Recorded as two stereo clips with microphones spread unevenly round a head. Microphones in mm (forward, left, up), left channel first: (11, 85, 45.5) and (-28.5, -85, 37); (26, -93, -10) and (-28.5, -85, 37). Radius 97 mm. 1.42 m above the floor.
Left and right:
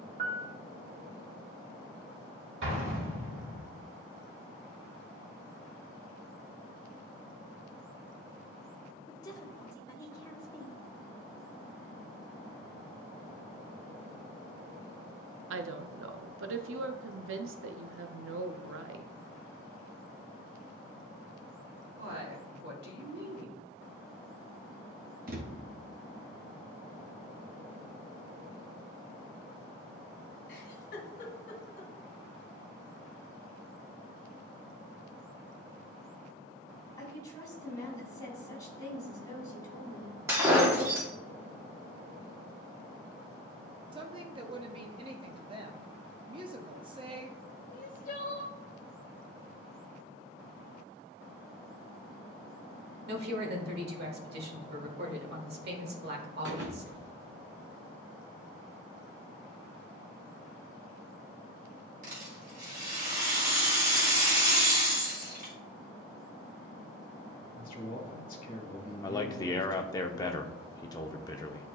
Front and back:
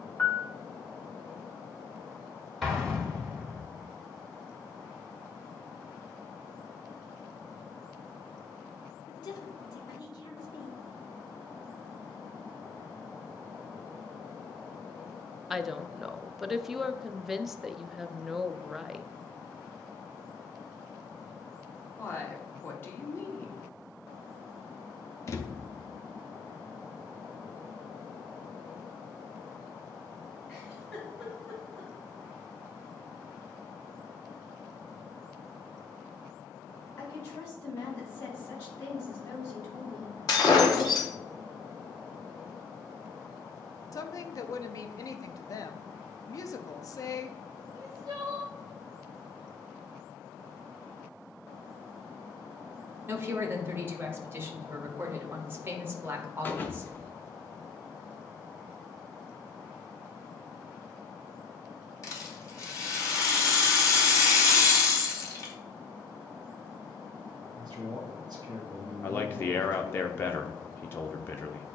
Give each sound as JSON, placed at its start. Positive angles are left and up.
{"t": 0.2, "sound": "a piano", "azimuth_deg": -70, "distance_m": 1.0}
{"t": 2.6, "sound": "an explosion", "azimuth_deg": -120, "distance_m": 2.5}
{"t": 9.1, "sound": "a woman speaking", "azimuth_deg": 5, "distance_m": 1.2}
{"t": 15.5, "sound": "a woman speaking", "azimuth_deg": -100, "distance_m": 0.6}
{"t": 22.0, "sound": "a woman speaking", "azimuth_deg": -70, "distance_m": 1.9}
{"t": 25.3, "sound": "a thud", "azimuth_deg": -80, "distance_m": 1.0}
{"t": 30.5, "sound": "a giggle", "azimuth_deg": 45, "distance_m": 1.7}
{"t": 37.0, "sound": "a woman speaking", "azimuth_deg": 5, "distance_m": 3.0}
{"t": 40.3, "sound": "breaking glass", "azimuth_deg": -25, "distance_m": 2.0}
{"t": 43.9, "sound": "a woman speaking", "azimuth_deg": -40, "distance_m": 0.7}
{"t": 47.7, "sound": "crying", "azimuth_deg": 125, "distance_m": 1.2}
{"t": 53.1, "sound": "a woman speaking", "azimuth_deg": -135, "distance_m": 1.6}
{"t": 56.4, "sound": "a thud", "azimuth_deg": -100, "distance_m": 1.2}
{"t": 62.0, "sound": "a rattle", "azimuth_deg": -55, "distance_m": 2.0}
{"t": 67.5, "sound": "a man speaking", "azimuth_deg": 120, "distance_m": 1.7}
{"t": 69.0, "sound": "a man speaking", "azimuth_deg": 5, "distance_m": 0.8}